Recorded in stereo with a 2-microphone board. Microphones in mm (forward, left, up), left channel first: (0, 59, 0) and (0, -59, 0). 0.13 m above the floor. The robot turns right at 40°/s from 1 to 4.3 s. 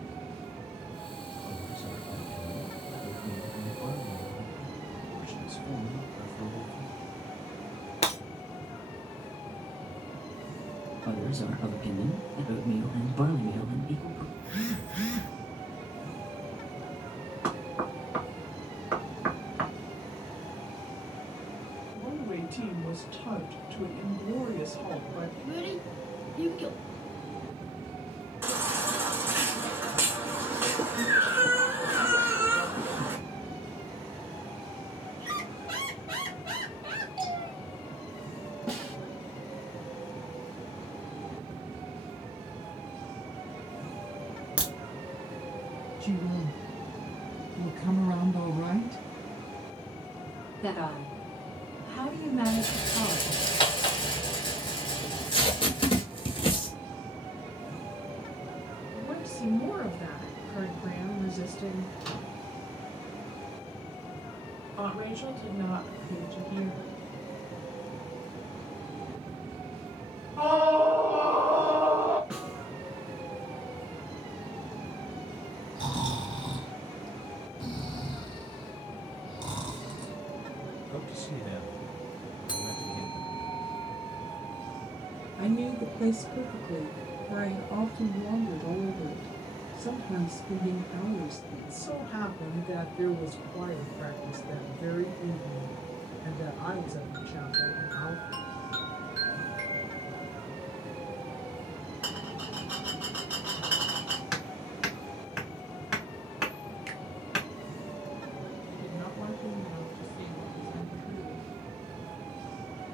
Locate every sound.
1.4 s a man speaking: 25° left (ahead or behind), 1.9 m; by 7.1 s 15° right (ahead or behind), 1.9 m
8.0 s breaking glass: 65° left (ahead or behind), 0.6 m
11.1 s a man speaking: 25° right (ahead or behind), 1.1 m
14.4 s a phone buzzing: 15° left (ahead or behind), 1.0 m
17.4 s knocking: 10° right (ahead or behind), 1.8 m
21.9 s a woman speaking: 20° right (ahead or behind), 1.3 m
25.4 s a child speaking: 15° right (ahead or behind), 0.9 m
28.4 s a baby crying: 20° right (ahead or behind), 0.7 m
35.2 s a squeak: 35° right (ahead or behind), 1.1 m
37.2 s a cat meowing: 40° right (ahead or behind), 0.6 m
38.7 s a snare drum: 5° left (ahead or behind), 2 m
44.6 s a crack: 10° right (ahead or behind), 1.0 m
46.0 s a woman speaking: 5° right (ahead or behind), 1.5 m
50.6 s a woman speaking: 20° left (ahead or behind), 1.0 m
52.5 s a rattle: 40° left (ahead or behind), 0.7 m
55.0 s tape being pulled: 50° left (ahead or behind), 0.8 m
58.9 s a woman speaking: 10° left (ahead or behind), 1.3 m
62.0 s a microwave: 5° left (ahead or behind), 1.0 m
64.8 s a woman speaking: 25° right (ahead or behind), 1.7 m
70.4 s a scream: 20° right (ahead or behind), 1.2 m
72.3 s a snare drum: 10° right (ahead or behind), 0.9 m
75.8 s snoring: 40° left (ahead or behind), 1.2 m
80.9 s a man speaking: 25° left (ahead or behind), 1.2 m
82.5 s a bell: 40° left (ahead or behind), 0.5 m
85.4 s a woman speaking: 35° right (ahead or behind), 2 m
91.6 s a woman speaking: 20° left (ahead or behind), 1.3 m
97.1 s a chime: 30° right (ahead or behind), 1.4 m
102.0 s a rattle: 15° right (ahead or behind), 1.2 m
104.3 s hammering: 5° right (ahead or behind), 1.4 m
106.9 s a finger snap: centre (ahead or behind), 1.0 m
108.7 s a woman speaking: 25° left (ahead or behind), 1.7 m